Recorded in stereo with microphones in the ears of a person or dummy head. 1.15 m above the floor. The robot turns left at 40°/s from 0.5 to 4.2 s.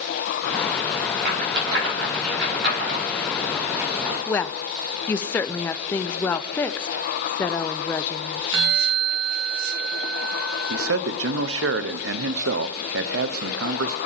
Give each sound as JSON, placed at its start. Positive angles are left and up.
{"t": 1.2, "sound": "a rattle", "side_deg": -55, "distance_m": 4.5}
{"t": 4.3, "sound": "a woman speaking", "side_deg": 20, "distance_m": 0.6}
{"t": 8.5, "sound": "a bell", "side_deg": -60, "distance_m": 0.8}
{"t": 10.7, "sound": "a man speaking", "side_deg": -80, "distance_m": 0.8}